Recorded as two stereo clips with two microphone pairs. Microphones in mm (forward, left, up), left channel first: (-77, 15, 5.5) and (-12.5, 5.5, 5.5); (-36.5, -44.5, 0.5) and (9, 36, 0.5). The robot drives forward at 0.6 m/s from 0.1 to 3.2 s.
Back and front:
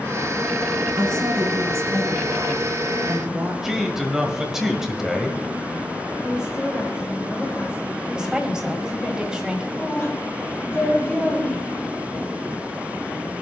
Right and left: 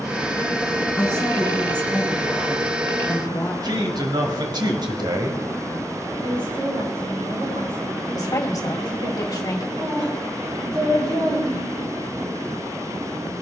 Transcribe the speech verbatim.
I saw that he was heavy. And what? She eats enough for two today. He's still acting over passive. Despite himself, he didn't shrink. Oh, the idea.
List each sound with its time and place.
1.0 s a woman speaking: 40° right, 4.5 m; by 3.5 s 50° right, 3.5 m
3.6 s a man speaking: 75° left, 1.6 m
6.2 s a woman speaking: 70° left, 9 m
8.1 s a woman speaking: 85° right, 2 m
9.8 s a woman speaking: 90° left, 8 m